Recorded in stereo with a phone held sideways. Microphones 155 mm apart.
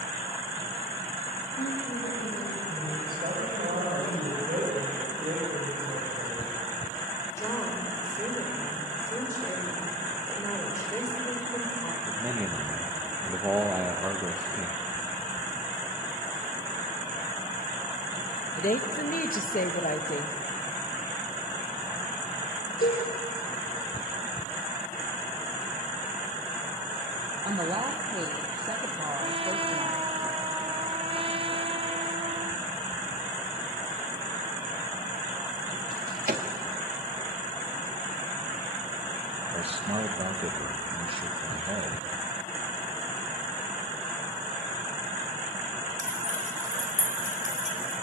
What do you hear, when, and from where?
1.6 s a woman speaking: 75° left (ahead or behind), 5.5 m
3.2 s a woman speaking: 65° right (ahead or behind), 6 m
7.4 s a woman speaking: 20° left (ahead or behind), 5 m
12.1 s a man speaking: 15° right (ahead or behind), 1.4 m
18.6 s a woman speaking: 65° left (ahead or behind), 1.1 m
22.8 s a cowbell: 75° left (ahead or behind), 8 m
27.4 s a woman speaking: 35° right (ahead or behind), 1.2 m
29.2 s a trumpet: 40° right (ahead or behind), 0.6 m
35.9 s a drawer: 70° right (ahead or behind), 1.5 m
39.5 s a man speaking: 35° right (ahead or behind), 1.3 m
46.0 s keys jangling: 60° right (ahead or behind), 4 m